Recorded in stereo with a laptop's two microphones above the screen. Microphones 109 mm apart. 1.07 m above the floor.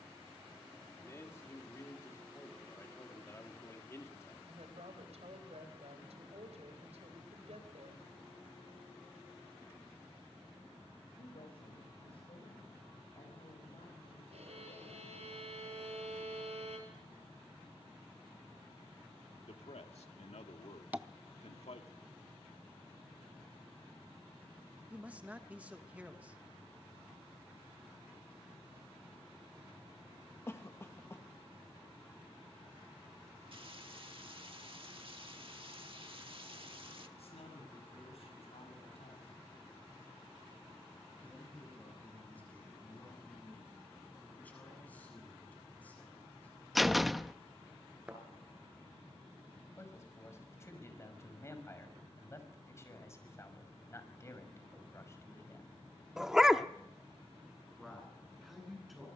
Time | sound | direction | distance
1.0 | a man speaking | 25° left (ahead or behind) | 2.5 m
4.5 | a woman speaking | 85° right | 3.5 m
11.2 | a woman speaking | 65° left (ahead or behind) | 5.5 m
14.3 | a violin | 80° right | 4 m
19.5 | a man speaking | 80° left | 2.0 m
20.9 | tapping | 15° right (ahead or behind) | 0.7 m
24.9 | a man speaking | 15° right (ahead or behind) | 1.3 m
30.5 | a cough | 25° left (ahead or behind) | 1.5 m
33.5 | frying | 55° right (ahead or behind) | 1.0 m
37.2 | a man speaking | 70° left (ahead or behind) | 8.5 m
41.2 | a man speaking | 15° left (ahead or behind) | 7 m
46.8 | a door slam | centre (ahead or behind) | 0.7 m
48.1 | a thud | 10° right (ahead or behind) | 4 m
49.8 | a man speaking | 25° left (ahead or behind) | 5.5 m
56.2 | a dog barking | 5° right (ahead or behind) | 0.9 m
57.8 | a man speaking | centre (ahead or behind) | 9.5 m